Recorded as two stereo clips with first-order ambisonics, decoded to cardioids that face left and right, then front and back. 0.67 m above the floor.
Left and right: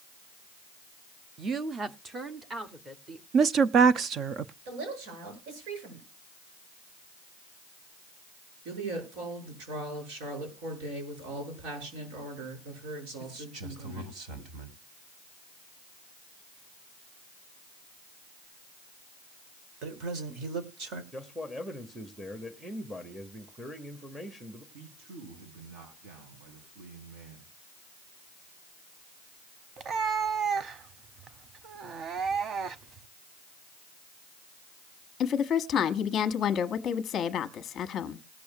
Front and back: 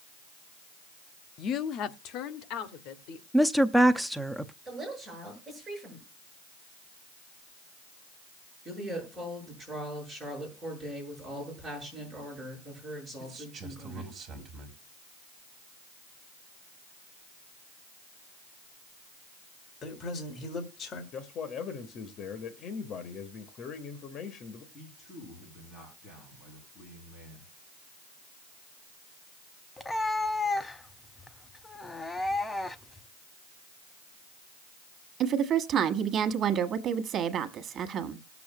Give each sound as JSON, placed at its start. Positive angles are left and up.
{"t": 1.4, "sound": "a woman speaking", "azimuth_deg": -35, "distance_m": 0.6}
{"t": 3.3, "sound": "a woman speaking", "azimuth_deg": -95, "distance_m": 0.5}
{"t": 4.7, "sound": "a woman speaking", "azimuth_deg": -100, "distance_m": 8.5}
{"t": 8.7, "sound": "a woman speaking", "azimuth_deg": -95, "distance_m": 7.5}
{"t": 13.2, "sound": "a man speaking", "azimuth_deg": -120, "distance_m": 3.5}
{"t": 19.8, "sound": "a man speaking", "azimuth_deg": -60, "distance_m": 1.9}
{"t": 21.1, "sound": "a man speaking", "azimuth_deg": -5, "distance_m": 1.1}
{"t": 24.7, "sound": "a man speaking", "azimuth_deg": -70, "distance_m": 5.5}
{"t": 29.8, "sound": "a cat meowing", "azimuth_deg": -75, "distance_m": 0.5}
{"t": 35.2, "sound": "a woman speaking", "azimuth_deg": 140, "distance_m": 1.2}